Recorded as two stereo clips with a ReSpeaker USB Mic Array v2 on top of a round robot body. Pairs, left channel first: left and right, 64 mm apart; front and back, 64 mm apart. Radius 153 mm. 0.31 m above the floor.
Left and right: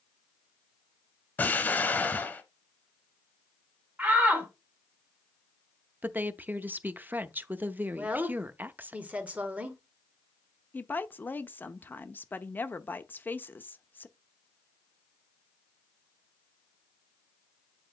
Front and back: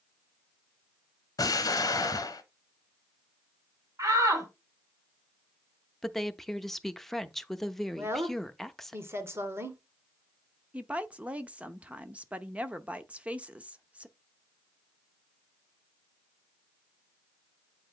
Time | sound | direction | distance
1.4 | an explosion | 25° left | 0.8 m
4.0 | a shout | 150° right | 2.5 m
6.0 | a woman speaking | 80° right | 0.9 m
8.0 | a woman speaking | 150° right | 2 m
10.7 | a woman speaking | 125° left | 1.0 m